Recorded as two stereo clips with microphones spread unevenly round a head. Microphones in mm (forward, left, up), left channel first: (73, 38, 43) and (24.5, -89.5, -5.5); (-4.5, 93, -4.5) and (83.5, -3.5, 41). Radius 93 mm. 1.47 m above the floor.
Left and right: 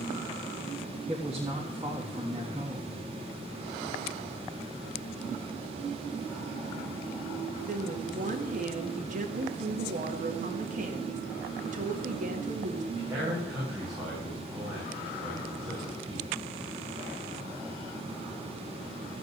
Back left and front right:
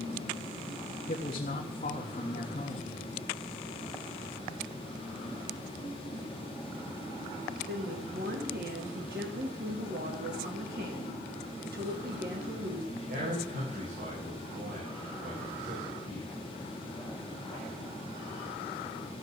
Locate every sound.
1.1 s a woman speaking: straight behind, 1.5 m
7.7 s a woman speaking: 80° right, 2 m
12.9 s a man speaking: 45° right, 8 m